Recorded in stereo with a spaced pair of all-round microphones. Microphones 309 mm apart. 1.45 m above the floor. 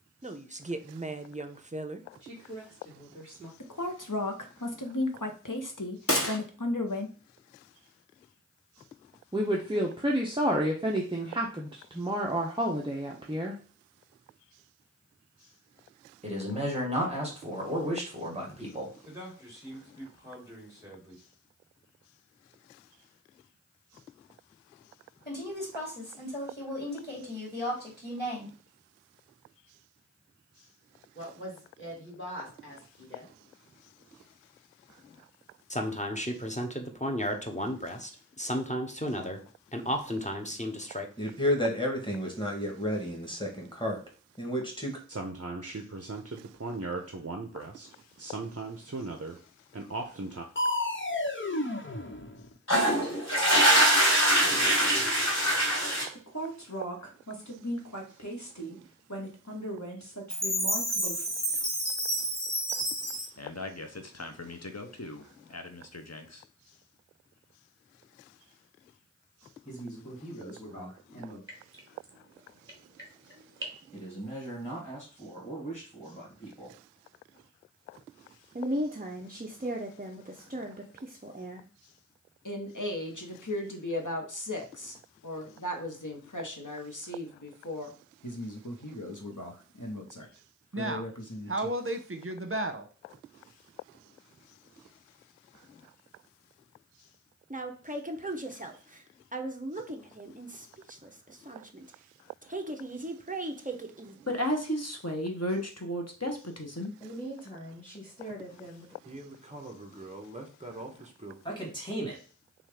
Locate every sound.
0.2 s a woman speaking: 25° right (ahead or behind), 0.5 m
2.2 s a woman speaking: 20° right (ahead or behind), 2.5 m
3.6 s a woman speaking: 80° left, 0.9 m
6.1 s a gunshot: 45° left (ahead or behind), 1.0 m
9.3 s a woman speaking: 15° right (ahead or behind), 0.6 m
16.2 s a man speaking: 20° right (ahead or behind), 1.7 m
19.1 s a man speaking: 10° right (ahead or behind), 3 m
25.2 s a woman speaking: 30° left (ahead or behind), 2.5 m
31.1 s a woman speaking: 40° left (ahead or behind), 2 m
35.7 s a man speaking: 25° left (ahead or behind), 0.8 m
41.2 s a man speaking: 15° left (ahead or behind), 1.4 m
45.1 s a man speaking: 50° right (ahead or behind), 0.6 m
50.5 s crushing: 40° left (ahead or behind), 0.5 m
52.7 s a toilet flushing: 55° left (ahead or behind), 1.8 m
56.1 s a woman speaking: 60° left (ahead or behind), 1.6 m
60.3 s a chime: 10° right (ahead or behind), 1.4 m
63.4 s a man speaking: 55° left (ahead or behind), 0.6 m
69.7 s a man speaking: 25° left (ahead or behind), 3 m
71.5 s dripping: 45° right (ahead or behind), 1.4 m
73.9 s a man speaking: 20° left (ahead or behind), 2 m
78.5 s a woman speaking: 30° right (ahead or behind), 0.6 m
82.5 s a woman speaking: 75° left (ahead or behind), 1.1 m
88.2 s a man speaking: 75° left (ahead or behind), 0.9 m
90.7 s a woman speaking: 45° right (ahead or behind), 0.6 m
97.5 s a woman speaking: 25° right (ahead or behind), 0.7 m
104.3 s a woman speaking: 55° left (ahead or behind), 1.0 m
107.0 s a woman speaking: 25° left (ahead or behind), 1.7 m
109.0 s a man speaking: 25° right (ahead or behind), 0.8 m
111.5 s a man speaking: 15° left (ahead or behind), 2 m